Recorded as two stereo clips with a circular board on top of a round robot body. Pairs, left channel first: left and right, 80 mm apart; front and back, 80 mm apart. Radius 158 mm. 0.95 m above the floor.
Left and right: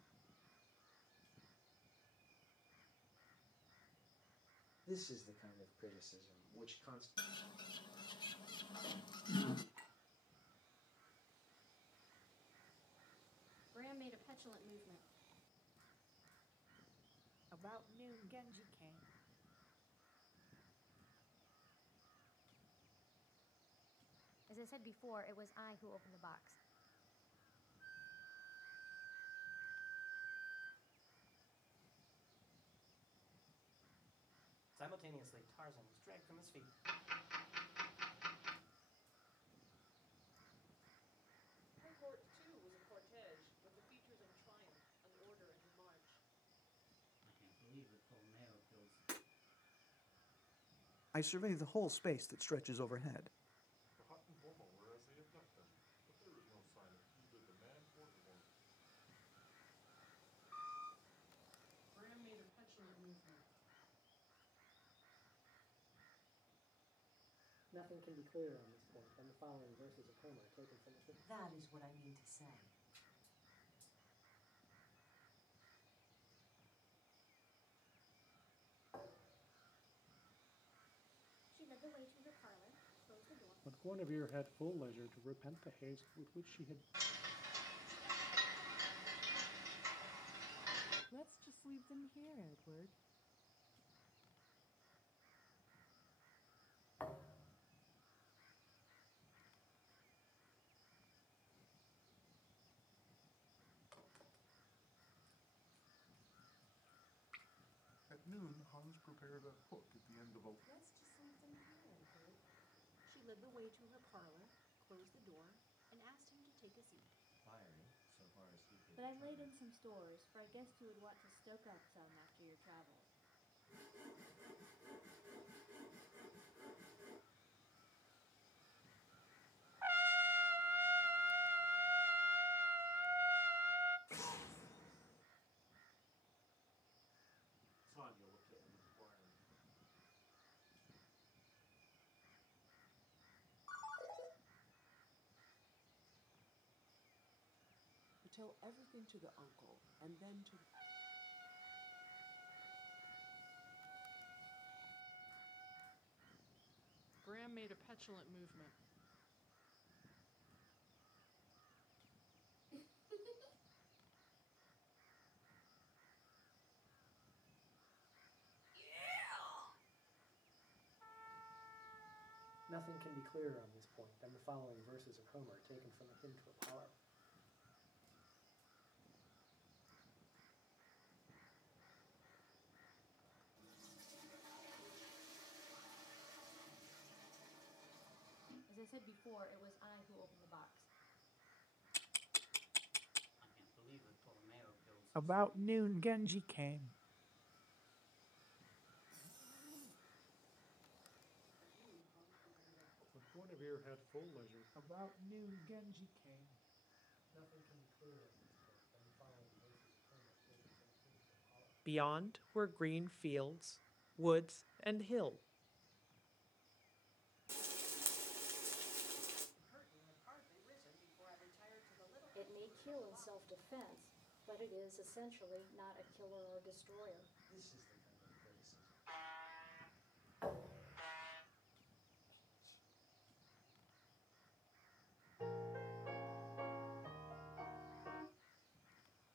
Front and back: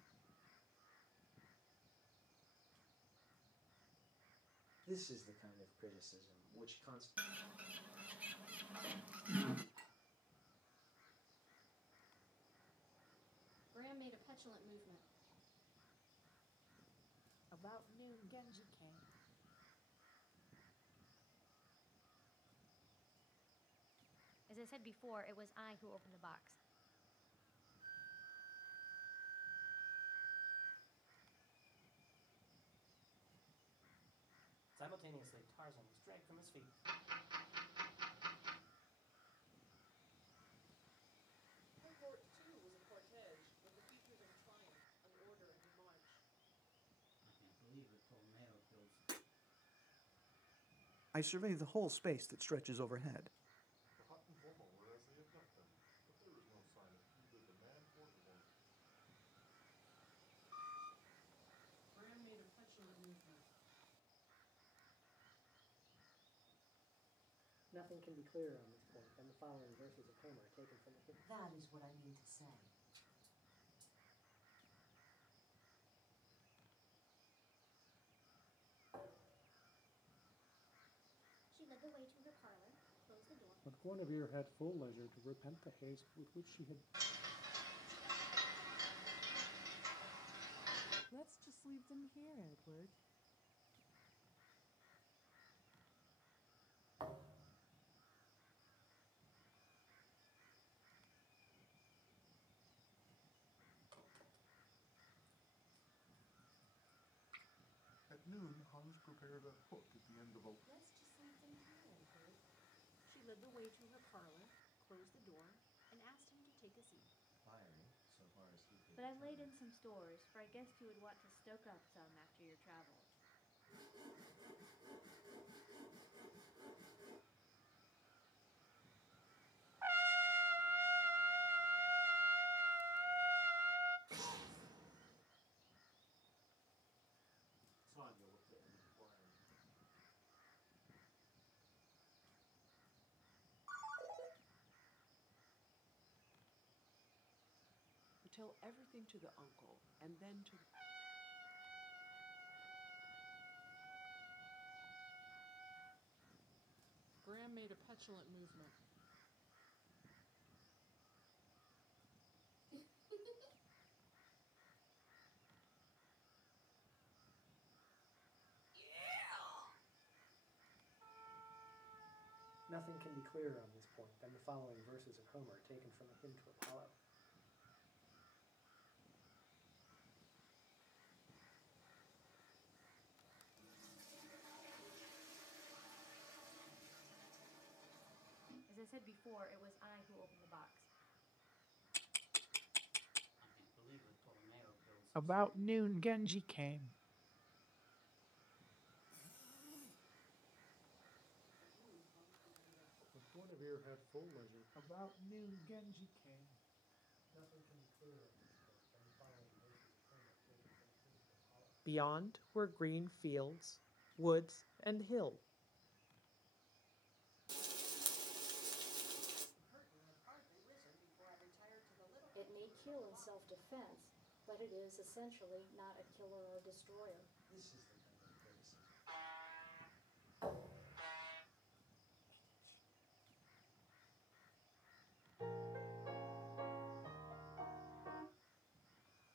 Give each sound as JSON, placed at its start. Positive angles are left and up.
{"t": 4.9, "sound": "a man speaking", "azimuth_deg": 140, "distance_m": 3.0}
{"t": 7.2, "sound": "a bird", "azimuth_deg": 110, "distance_m": 1.1}
{"t": 9.7, "sound": "a clink", "azimuth_deg": -155, "distance_m": 5.0}
{"t": 13.7, "sound": "a woman speaking", "azimuth_deg": -155, "distance_m": 3.0}
{"t": 17.5, "sound": "a woman speaking", "azimuth_deg": -25, "distance_m": 1.0}
{"t": 24.5, "sound": "a woman speaking", "azimuth_deg": 80, "distance_m": 0.8}
{"t": 27.8, "sound": "a flute", "azimuth_deg": -175, "distance_m": 8.5}
{"t": 34.8, "sound": "a man speaking", "azimuth_deg": -170, "distance_m": 5.0}
{"t": 36.9, "sound": "ticking", "azimuth_deg": -175, "distance_m": 4.5}
{"t": 41.8, "sound": "a woman speaking", "azimuth_deg": -160, "distance_m": 5.0}
{"t": 47.2, "sound": "a man speaking", "azimuth_deg": -150, "distance_m": 7.5}
{"t": 49.1, "sound": "breaking glass", "azimuth_deg": -165, "distance_m": 9.0}
{"t": 51.1, "sound": "a man speaking", "azimuth_deg": 135, "distance_m": 0.6}
{"t": 54.0, "sound": "a man speaking", "azimuth_deg": -175, "distance_m": 4.0}
{"t": 60.5, "sound": "a squeak", "azimuth_deg": 165, "distance_m": 3.5}
{"t": 61.9, "sound": "a woman speaking", "azimuth_deg": -165, "distance_m": 6.5}
{"t": 67.7, "sound": "a man speaking", "azimuth_deg": -120, "distance_m": 2.5}
{"t": 71.2, "sound": "a woman speaking", "azimuth_deg": 180, "distance_m": 6.5}
{"t": 72.9, "sound": "a splash", "azimuth_deg": -160, "distance_m": 8.0}
{"t": 78.9, "sound": "a thud", "azimuth_deg": 160, "distance_m": 3.5}
{"t": 81.5, "sound": "a woman speaking", "azimuth_deg": 155, "distance_m": 3.5}
{"t": 83.7, "sound": "a man speaking", "azimuth_deg": 15, "distance_m": 0.8}
{"t": 86.9, "sound": "a chime", "azimuth_deg": -145, "distance_m": 5.0}
{"t": 91.1, "sound": "a woman speaking", "azimuth_deg": 35, "distance_m": 0.8}
{"t": 97.0, "sound": "a thud", "azimuth_deg": 160, "distance_m": 0.9}
{"t": 103.9, "sound": "a crack", "azimuth_deg": -175, "distance_m": 2.5}
{"t": 108.1, "sound": "a man speaking", "azimuth_deg": 40, "distance_m": 1.3}
{"t": 110.7, "sound": "a woman speaking", "azimuth_deg": 145, "distance_m": 3.0}
{"t": 113.1, "sound": "a woman speaking", "azimuth_deg": -55, "distance_m": 1.8}
{"t": 117.3, "sound": "a man speaking", "azimuth_deg": -145, "distance_m": 7.0}
{"t": 119.0, "sound": "a woman speaking", "azimuth_deg": -80, "distance_m": 1.9}
{"t": 123.7, "sound": "sawing", "azimuth_deg": -160, "distance_m": 8.0}
{"t": 129.8, "sound": "a trumpet", "azimuth_deg": -140, "distance_m": 1.1}
{"t": 134.1, "sound": "an explosion", "azimuth_deg": 145, "distance_m": 1.1}
{"t": 137.9, "sound": "a man speaking", "azimuth_deg": -165, "distance_m": 7.0}
{"t": 143.7, "sound": "a ringtone", "azimuth_deg": 130, "distance_m": 1.6}
{"t": 148.2, "sound": "a woman speaking", "azimuth_deg": -105, "distance_m": 1.1}
{"t": 150.7, "sound": "a trumpet", "azimuth_deg": -110, "distance_m": 1.9}
{"t": 157.2, "sound": "a woman speaking", "azimuth_deg": 165, "distance_m": 1.0}
{"t": 162.7, "sound": "a giggle", "azimuth_deg": -155, "distance_m": 10.0}
{"t": 168.7, "sound": "a shout", "azimuth_deg": -150, "distance_m": 7.0}
{"t": 171.0, "sound": "a trumpet", "azimuth_deg": 170, "distance_m": 3.5}
{"t": 172.7, "sound": "a man speaking", "azimuth_deg": -130, "distance_m": 2.5}
{"t": 176.6, "sound": "breaking glass", "azimuth_deg": -110, "distance_m": 2.0}
{"t": 183.6, "sound": "a toilet flushing", "azimuth_deg": -135, "distance_m": 3.0}
{"t": 188.7, "sound": "a woman speaking", "azimuth_deg": 120, "distance_m": 2.0}
{"t": 191.9, "sound": "ticking", "azimuth_deg": 45, "distance_m": 1.0}
{"t": 193.4, "sound": "a man speaking", "azimuth_deg": 170, "distance_m": 5.0}
{"t": 195.2, "sound": "a woman speaking", "azimuth_deg": -115, "distance_m": 0.5}
{"t": 199.1, "sound": "a zipper", "azimuth_deg": -65, "distance_m": 0.5}
{"t": 201.6, "sound": "a man speaking", "azimuth_deg": -160, "distance_m": 7.0}
{"t": 203.1, "sound": "a man speaking", "azimuth_deg": 165, "distance_m": 1.8}
{"t": 204.8, "sound": "a woman speaking", "azimuth_deg": -55, "distance_m": 1.2}
{"t": 207.3, "sound": "a man speaking", "azimuth_deg": -150, "distance_m": 6.0}
{"t": 211.9, "sound": "a woman speaking", "azimuth_deg": 0, "distance_m": 0.5}
{"t": 217.5, "sound": "frying", "azimuth_deg": -150, "distance_m": 1.4}
{"t": 219.6, "sound": "a man speaking", "azimuth_deg": 180, "distance_m": 5.5}
{"t": 222.3, "sound": "a woman speaking", "azimuth_deg": -145, "distance_m": 4.5}
{"t": 227.5, "sound": "a man speaking", "azimuth_deg": -150, "distance_m": 6.0}
{"t": 229.1, "sound": "a buzzer", "azimuth_deg": -160, "distance_m": 10.0}
{"t": 230.4, "sound": "a thud", "azimuth_deg": -165, "distance_m": 7.0}
{"t": 232.3, "sound": "whispering", "azimuth_deg": 50, "distance_m": 0.8}
{"t": 235.4, "sound": "a piano", "azimuth_deg": -150, "distance_m": 5.5}